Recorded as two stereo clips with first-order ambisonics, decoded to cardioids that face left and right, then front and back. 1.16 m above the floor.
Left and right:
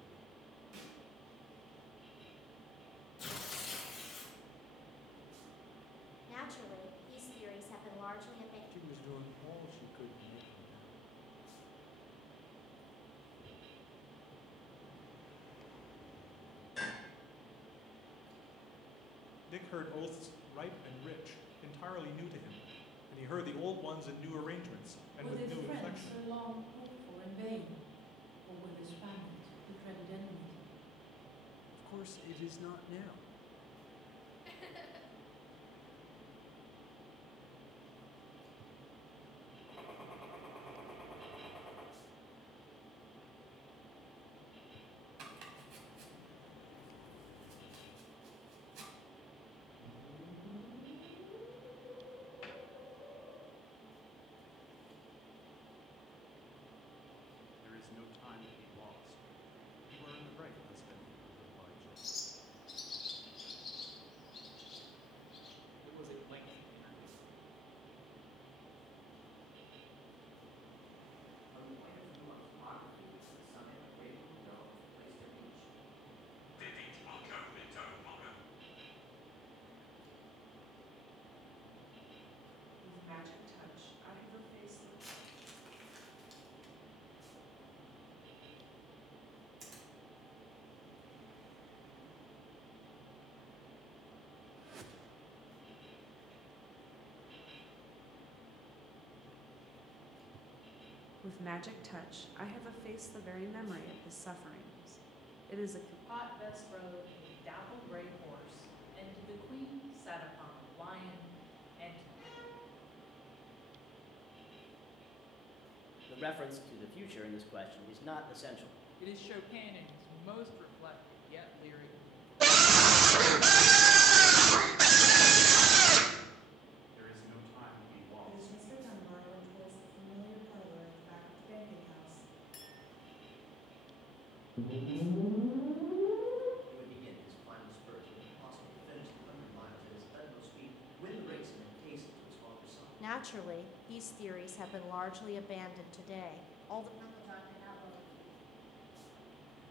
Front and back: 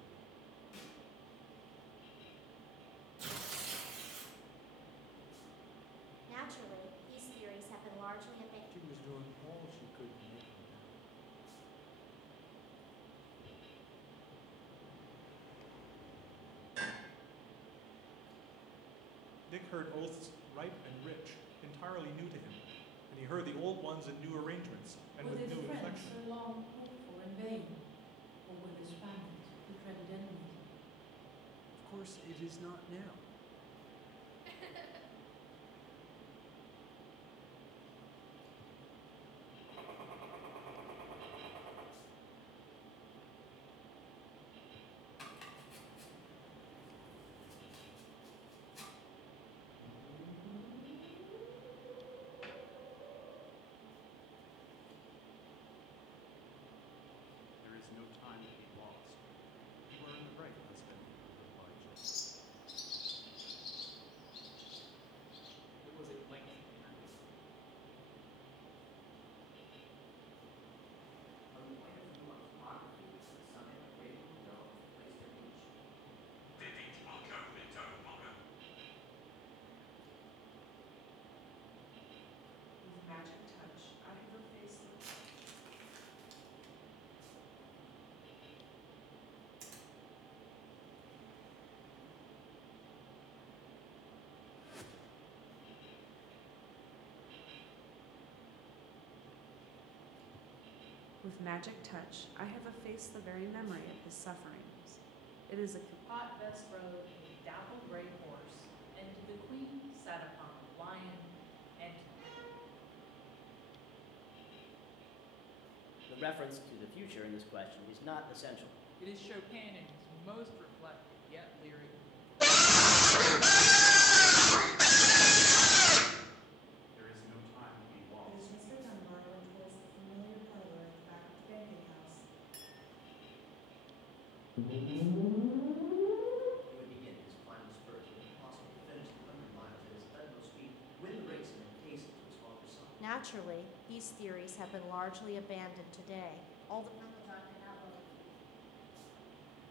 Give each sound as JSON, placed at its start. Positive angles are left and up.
{"t": 0.7, "sound": "a snare drum", "azimuth_deg": -45, "distance_m": 3.5}
{"t": 3.2, "sound": "tearing paper", "azimuth_deg": 145, "distance_m": 2.5}
{"t": 6.3, "sound": "a woman speaking", "azimuth_deg": 155, "distance_m": 1.1}
{"t": 8.7, "sound": "a man speaking", "azimuth_deg": 65, "distance_m": 0.7}
{"t": 13.3, "sound": "knocking", "azimuth_deg": 170, "distance_m": 1.8}
{"t": 19.5, "sound": "a man speaking", "azimuth_deg": 145, "distance_m": 0.7}
{"t": 25.2, "sound": "a woman speaking", "azimuth_deg": -115, "distance_m": 2.5}
{"t": 31.7, "sound": "a man speaking", "azimuth_deg": 105, "distance_m": 0.5}
{"t": 34.5, "sound": "laughter", "azimuth_deg": 170, "distance_m": 1.1}
{"t": 39.7, "sound": "a gunshot", "azimuth_deg": 180, "distance_m": 3.0}
{"t": 45.2, "sound": "chopping", "azimuth_deg": -75, "distance_m": 1.6}
{"t": 49.8, "sound": "a whoosh", "azimuth_deg": 180, "distance_m": 1.9}
{"t": 52.4, "sound": "a cupboard door", "azimuth_deg": 75, "distance_m": 1.9}
{"t": 57.6, "sound": "a man speaking", "azimuth_deg": 15, "distance_m": 0.8}
{"t": 62.0, "sound": "a bird", "azimuth_deg": 25, "distance_m": 1.5}
{"t": 65.8, "sound": "a man speaking", "azimuth_deg": -95, "distance_m": 1.0}
{"t": 71.5, "sound": "a man speaking", "azimuth_deg": -100, "distance_m": 4.0}
{"t": 76.6, "sound": "whispering", "azimuth_deg": 55, "distance_m": 0.9}
{"t": 82.8, "sound": "a woman speaking", "azimuth_deg": -60, "distance_m": 3.0}
{"t": 85.0, "sound": "crumpling", "azimuth_deg": -165, "distance_m": 1.3}
{"t": 89.6, "sound": "a finger snap", "azimuth_deg": -150, "distance_m": 2.5}
{"t": 94.6, "sound": "a whoosh", "azimuth_deg": -85, "distance_m": 0.7}
{"t": 101.2, "sound": "a woman speaking", "azimuth_deg": -165, "distance_m": 0.7}
{"t": 106.1, "sound": "a woman speaking", "azimuth_deg": -175, "distance_m": 2.0}
{"t": 112.2, "sound": "a violin", "azimuth_deg": 165, "distance_m": 2.5}
{"t": 116.1, "sound": "a man speaking", "azimuth_deg": 15, "distance_m": 0.8}
{"t": 119.0, "sound": "a woman speaking", "azimuth_deg": 85, "distance_m": 0.7}
{"t": 122.4, "sound": "a scream", "azimuth_deg": -85, "distance_m": 0.6}
{"t": 127.0, "sound": "a man speaking", "azimuth_deg": -95, "distance_m": 4.5}
{"t": 128.2, "sound": "a woman speaking", "azimuth_deg": -155, "distance_m": 3.0}
{"t": 132.5, "sound": "a clink", "azimuth_deg": 150, "distance_m": 2.0}
{"t": 134.6, "sound": "a whoosh", "azimuth_deg": 5, "distance_m": 0.9}
{"t": 136.7, "sound": "a man speaking", "azimuth_deg": -110, "distance_m": 3.0}
{"t": 143.0, "sound": "a woman speaking", "azimuth_deg": 35, "distance_m": 0.5}
{"t": 147.0, "sound": "a woman speaking", "azimuth_deg": -50, "distance_m": 4.0}